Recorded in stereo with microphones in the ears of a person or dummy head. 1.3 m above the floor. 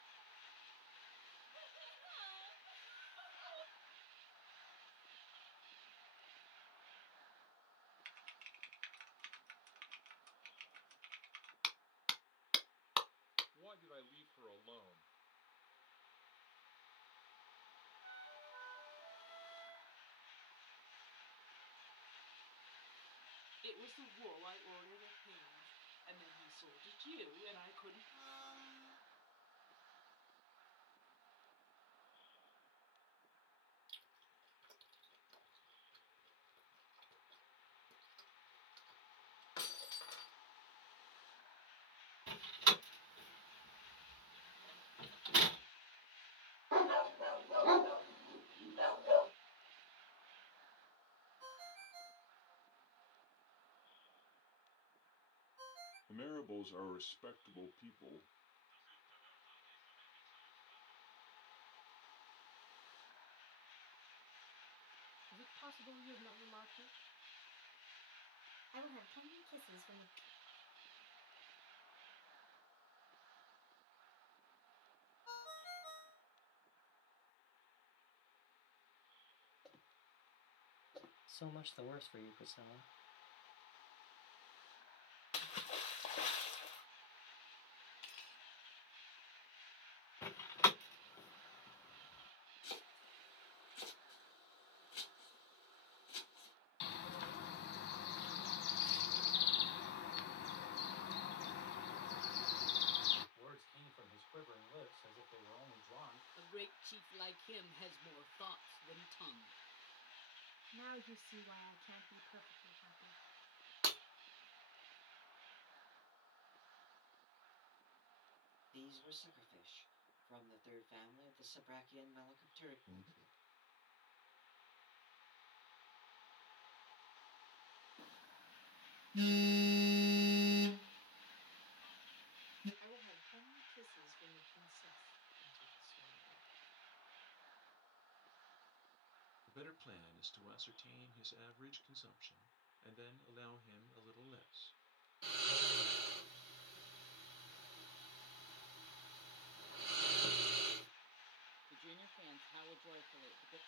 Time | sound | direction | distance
1.5 | laughter | 60° right (ahead or behind) | 0.9 m
8.1 | typing on a keyboard | 50° right (ahead or behind) | 0.5 m
11.6 | a clap | centre (ahead or behind) | 0.9 m
13.5 | a man speaking | 5° right (ahead or behind) | 0.7 m
18.0 | a flute | 35° right (ahead or behind) | 1.1 m
23.6 | a woman speaking | 35° right (ahead or behind) | 3 m
28.1 | a blender | 5° right (ahead or behind) | 1.5 m
33.9 | chewing | 30° right (ahead or behind) | 3 m
39.6 | breaking glass | 25° left (ahead or behind) | 1.1 m
42.3 | a door slam | 65° right (ahead or behind) | 2.5 m
46.7 | a dog barking | 55° right (ahead or behind) | 1.2 m
51.4 | a ringtone | 30° right (ahead or behind) | 2.5 m
56.1 | a man speaking | 15° left (ahead or behind) | 0.6 m
58.7 | whispering | 40° right (ahead or behind) | 3 m
65.3 | a woman speaking | 5° right (ahead or behind) | 0.8 m
68.7 | a woman speaking | 60° right (ahead or behind) | 1.3 m
70.2 | dripping | 55° right (ahead or behind) | 3.5 m
75.3 | a ringtone | 10° left (ahead or behind) | 1.8 m
79.7 | a whoosh | 5° right (ahead or behind) | 0.9 m
81.3 | a man speaking | 75° left (ahead or behind) | 0.6 m
85.3 | a splash | 35° left (ahead or behind) | 0.9 m
88.0 | cutlery clinking | 40° left (ahead or behind) | 0.6 m
90.2 | a door slam | 15° left (ahead or behind) | 0.5 m
92.6 | chopping | 30° left (ahead or behind) | 1.5 m
96.8 | a bird | 65° left (ahead or behind) | 0.6 m
103.3 | a man speaking | 20° left (ahead or behind) | 1.6 m
106.4 | a man speaking | 15° left (ahead or behind) | 0.5 m
110.7 | a woman speaking | 65° right (ahead or behind) | 0.6 m
113.8 | breaking glass | 45° right (ahead or behind) | 1.2 m
118.7 | a man speaking | 35° right (ahead or behind) | 2.5 m
122.9 | breathing | 20° right (ahead or behind) | 0.7 m
128.0 | a phone buzzing | 25° right (ahead or behind) | 2.5 m
132.8 | a woman speaking | 55° right (ahead or behind) | 2 m
139.5 | a man speaking | 20° right (ahead or behind) | 1.9 m
145.2 | snoring | 25° right (ahead or behind) | 3 m
151.7 | a woman speaking | 30° right (ahead or behind) | 0.6 m